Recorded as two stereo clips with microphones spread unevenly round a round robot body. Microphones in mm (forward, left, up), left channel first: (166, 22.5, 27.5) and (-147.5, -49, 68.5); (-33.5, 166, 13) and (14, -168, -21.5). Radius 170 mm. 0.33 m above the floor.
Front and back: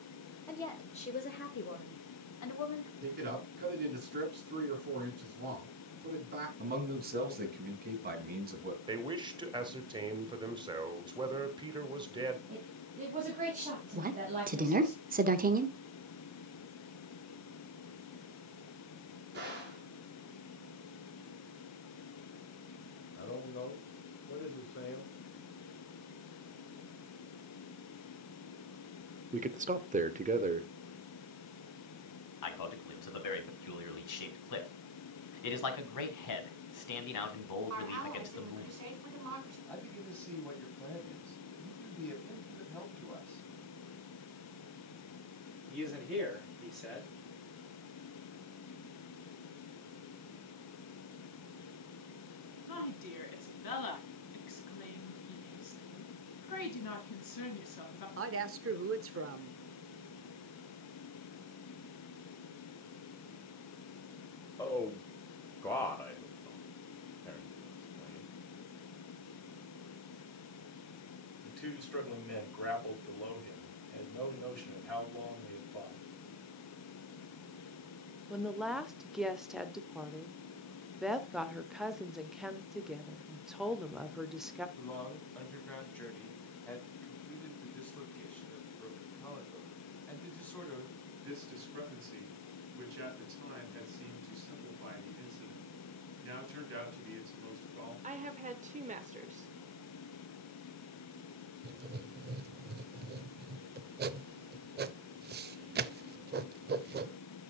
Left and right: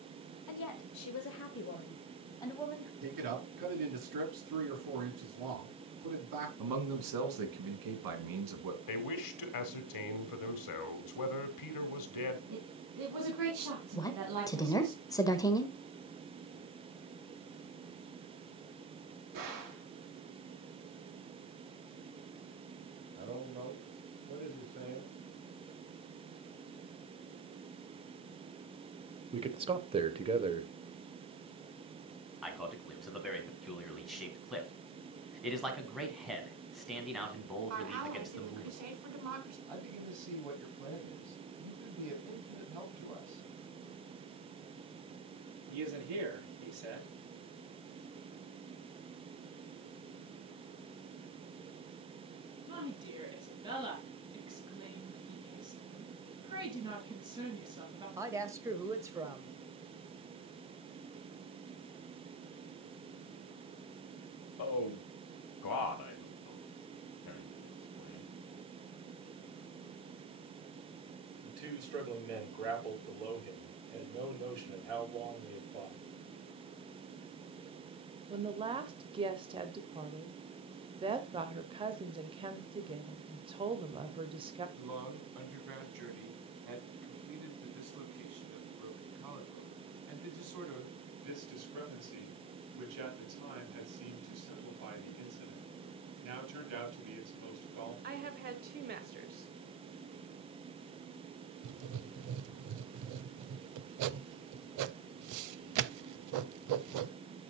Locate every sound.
0.5 s a woman speaking: 90° left, 1.2 m; by 2.9 s 10° left, 1.6 m
3.0 s a man speaking: 105° right, 5 m
6.6 s a man speaking: 105° right, 2.5 m
8.9 s a man speaking: 115° left, 1.7 m
12.5 s a woman speaking: 100° right, 3 m
13.9 s a woman speaking: 175° left, 1.1 m
19.3 s a gunshot: 105° right, 4.5 m
23.2 s a man speaking: 25° right, 1.8 m
29.3 s a man speaking: 115° right, 0.9 m
32.4 s a man speaking: 5° left, 2.5 m
37.7 s a woman speaking: 120° right, 3.5 m
39.7 s a man speaking: 75° right, 7.5 m
45.7 s a man speaking: 75° right, 7 m
52.7 s a woman speaking: 5° right, 4 m
58.2 s a woman speaking: 150° right, 1.2 m
64.6 s a man speaking: 90° left, 1.2 m
71.4 s a man speaking: 75° right, 8 m
78.3 s a woman speaking: 60° right, 0.9 m
84.8 s a man speaking: 70° right, 3.5 m
91.2 s a man speaking: 115° right, 6.5 m
98.0 s a woman speaking: 105° right, 1.1 m
101.6 s writing: 105° right, 0.6 m